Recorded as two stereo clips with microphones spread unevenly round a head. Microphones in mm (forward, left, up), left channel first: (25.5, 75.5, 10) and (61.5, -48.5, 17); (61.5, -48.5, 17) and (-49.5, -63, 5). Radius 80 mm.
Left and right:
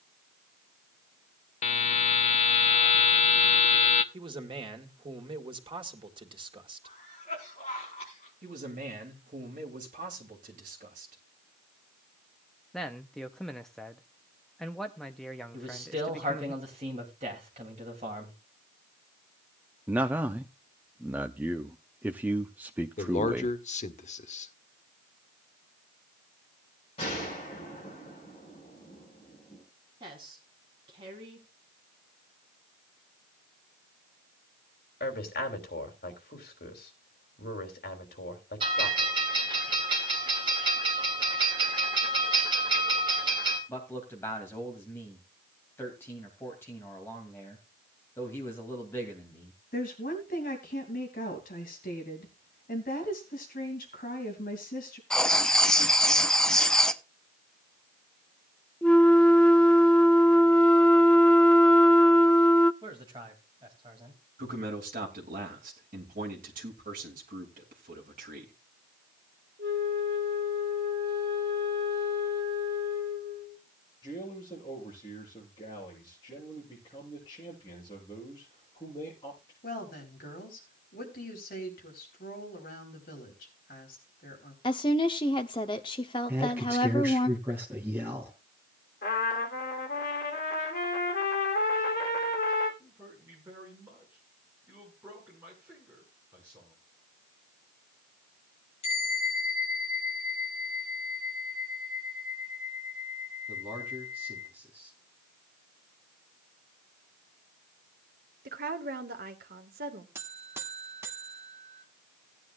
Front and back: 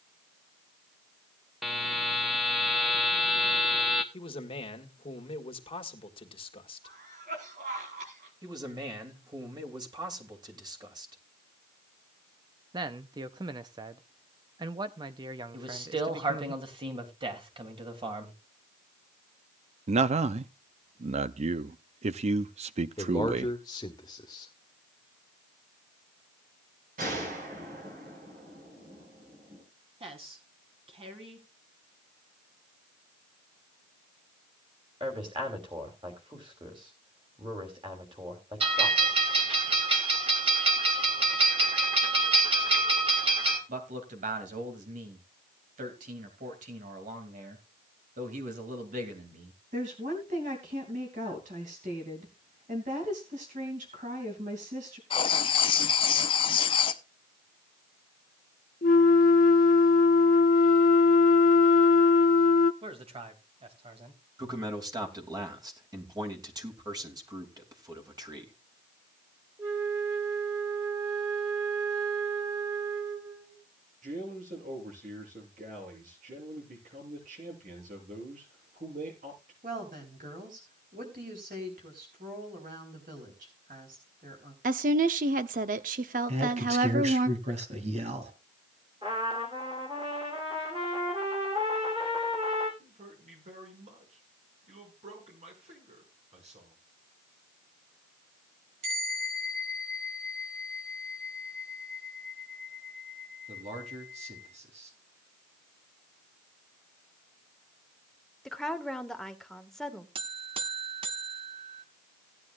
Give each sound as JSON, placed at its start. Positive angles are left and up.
{"t": 1.6, "sound": "a buzzer", "azimuth_deg": 95, "distance_m": 0.7}
{"t": 4.1, "sound": "a man speaking", "azimuth_deg": -25, "distance_m": 1.8}
{"t": 6.8, "sound": "a cough", "azimuth_deg": 160, "distance_m": 4.5}
{"t": 8.4, "sound": "a man speaking", "azimuth_deg": -120, "distance_m": 3.0}
{"t": 12.7, "sound": "a man speaking", "azimuth_deg": -165, "distance_m": 0.7}
{"t": 15.5, "sound": "a man speaking", "azimuth_deg": -130, "distance_m": 3.0}
{"t": 19.9, "sound": "a man speaking", "azimuth_deg": -150, "distance_m": 0.6}
{"t": 23.0, "sound": "a man speaking", "azimuth_deg": 75, "distance_m": 1.2}
{"t": 27.0, "sound": "a gunshot", "azimuth_deg": 165, "distance_m": 6.0}
{"t": 30.0, "sound": "a woman speaking", "azimuth_deg": -140, "distance_m": 4.0}
{"t": 35.0, "sound": "a woman speaking", "azimuth_deg": 125, "distance_m": 3.0}
{"t": 38.6, "sound": "a bell", "azimuth_deg": -135, "distance_m": 3.0}
{"t": 43.7, "sound": "a man speaking", "azimuth_deg": -175, "distance_m": 3.0}
{"t": 49.7, "sound": "a woman speaking", "azimuth_deg": 145, "distance_m": 2.5}
{"t": 55.1, "sound": "writing", "azimuth_deg": 20, "distance_m": 0.7}
{"t": 58.8, "sound": "a flute", "azimuth_deg": 25, "distance_m": 0.7}
{"t": 62.8, "sound": "a man speaking", "azimuth_deg": -140, "distance_m": 2.5}
{"t": 64.4, "sound": "a man speaking", "azimuth_deg": -120, "distance_m": 3.0}
{"t": 69.6, "sound": "a flute", "azimuth_deg": -110, "distance_m": 3.5}
{"t": 74.0, "sound": "a man speaking", "azimuth_deg": 175, "distance_m": 8.5}
{"t": 79.6, "sound": "a woman speaking", "azimuth_deg": 145, "distance_m": 4.0}
{"t": 84.6, "sound": "a woman speaking", "azimuth_deg": 170, "distance_m": 0.8}
{"t": 86.3, "sound": "a man speaking", "azimuth_deg": -150, "distance_m": 3.0}
{"t": 89.0, "sound": "a trumpet", "azimuth_deg": 120, "distance_m": 2.5}
{"t": 92.8, "sound": "a man speaking", "azimuth_deg": -150, "distance_m": 6.5}
{"t": 98.8, "sound": "a bell", "azimuth_deg": 165, "distance_m": 6.0}
{"t": 103.5, "sound": "a man speaking", "azimuth_deg": -155, "distance_m": 4.0}
{"t": 108.5, "sound": "a woman speaking", "azimuth_deg": -80, "distance_m": 1.8}
{"t": 110.2, "sound": "a buzzer", "azimuth_deg": -145, "distance_m": 1.1}